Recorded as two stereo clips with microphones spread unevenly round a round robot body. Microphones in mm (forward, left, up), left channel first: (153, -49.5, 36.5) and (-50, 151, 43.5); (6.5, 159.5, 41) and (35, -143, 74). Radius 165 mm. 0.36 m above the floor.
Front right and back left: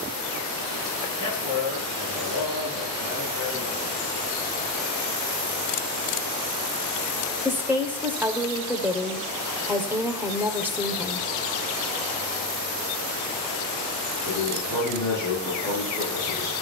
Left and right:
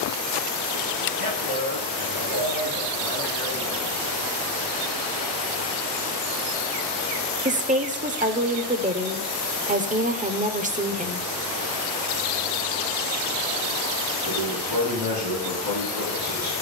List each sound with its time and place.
1.2 s a man speaking: 150° right, 5 m; by 3.8 s 135° right, 6 m
7.5 s a woman speaking: 145° right, 1.0 m
14.3 s a man speaking: 125° right, 5.5 m